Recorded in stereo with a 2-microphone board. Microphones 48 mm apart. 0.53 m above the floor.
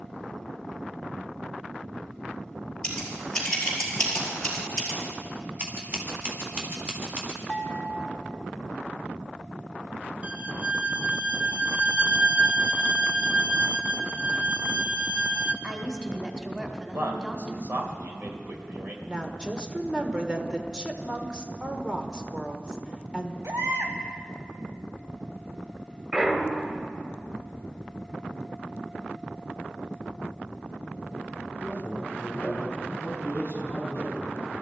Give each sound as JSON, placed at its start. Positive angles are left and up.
{"t": 2.8, "sound": "scissors", "side_deg": 20, "distance_m": 4.5}
{"t": 5.6, "sound": "scissors", "side_deg": -45, "distance_m": 3.5}
{"t": 7.5, "sound": "dishes clattering", "side_deg": 10, "distance_m": 1.6}
{"t": 10.2, "sound": "a violin", "side_deg": -30, "distance_m": 0.6}
{"t": 15.6, "sound": "a woman speaking", "side_deg": -20, "distance_m": 2.5}
{"t": 16.9, "sound": "a man speaking", "side_deg": -50, "distance_m": 2.5}
{"t": 19.1, "sound": "a woman speaking", "side_deg": -20, "distance_m": 1.6}
{"t": 23.4, "sound": "a baby crying", "side_deg": -80, "distance_m": 1.5}
{"t": 26.1, "sound": "a clunk", "side_deg": -25, "distance_m": 1.6}
{"t": 31.6, "sound": "a man speaking", "side_deg": 45, "distance_m": 5.0}